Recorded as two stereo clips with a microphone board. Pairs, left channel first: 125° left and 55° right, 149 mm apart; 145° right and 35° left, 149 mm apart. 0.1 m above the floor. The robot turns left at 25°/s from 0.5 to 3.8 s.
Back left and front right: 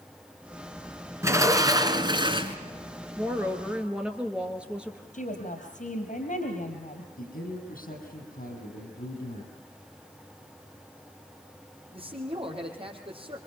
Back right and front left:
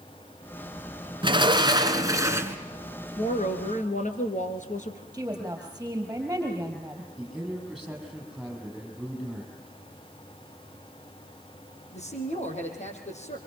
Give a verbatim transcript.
Moreover, in one of the walls was a... She was now seen by many young men. The inner perception clouded and grew dim. The Signor had attached the circle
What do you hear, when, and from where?
1.2 s a sliding door: 5° left, 1.8 m; by 2.6 s 30° right, 1.8 m
3.2 s a woman speaking: 120° right, 2.5 m; by 5.0 s 135° right, 2.5 m
5.1 s a woman speaking: 110° left, 3 m
7.2 s a man speaking: 125° left, 7 m
11.9 s a man speaking: 105° right, 5 m